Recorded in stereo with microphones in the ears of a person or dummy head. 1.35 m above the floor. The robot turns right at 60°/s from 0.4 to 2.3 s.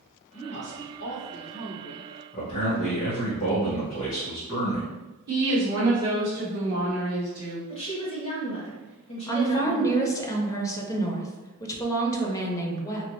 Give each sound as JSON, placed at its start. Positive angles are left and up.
{"t": 0.3, "sound": "a woman speaking", "azimuth_deg": 25, "distance_m": 1.6}
{"t": 2.3, "sound": "a man speaking", "side_deg": 40, "distance_m": 1.0}
{"t": 5.3, "sound": "a woman speaking", "side_deg": -20, "distance_m": 1.3}
{"t": 7.7, "sound": "a woman speaking", "side_deg": 35, "distance_m": 1.0}
{"t": 9.3, "sound": "a woman speaking", "side_deg": 15, "distance_m": 0.6}